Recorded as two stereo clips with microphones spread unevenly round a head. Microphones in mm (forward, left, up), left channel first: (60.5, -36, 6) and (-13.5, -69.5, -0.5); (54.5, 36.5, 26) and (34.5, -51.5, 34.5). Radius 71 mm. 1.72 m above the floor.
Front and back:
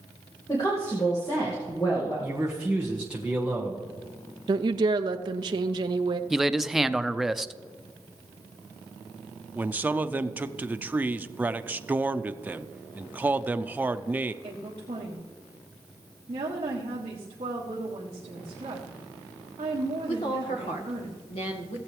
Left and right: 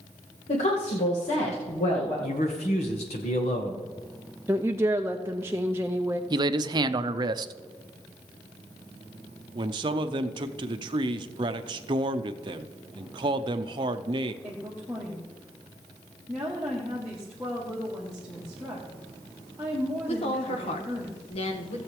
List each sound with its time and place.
0.5 s a woman speaking: 95° left, 2 m
2.2 s a man speaking: 120° left, 1.3 m
4.5 s a woman speaking: 165° right, 0.5 m
6.3 s a man speaking: 65° right, 0.6 m
9.6 s a man speaking: 85° right, 0.7 m
14.4 s a woman speaking: 175° left, 1.8 m
20.1 s a woman speaking: 60° left, 1.7 m